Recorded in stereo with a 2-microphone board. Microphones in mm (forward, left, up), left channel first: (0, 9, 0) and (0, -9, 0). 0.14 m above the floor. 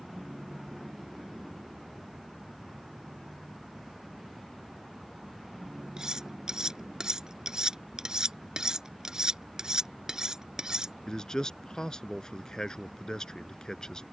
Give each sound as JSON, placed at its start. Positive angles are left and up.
{"t": 6.0, "sound": "cutlery clinking", "side_deg": -35}
{"t": 11.1, "sound": "a man speaking", "side_deg": 45}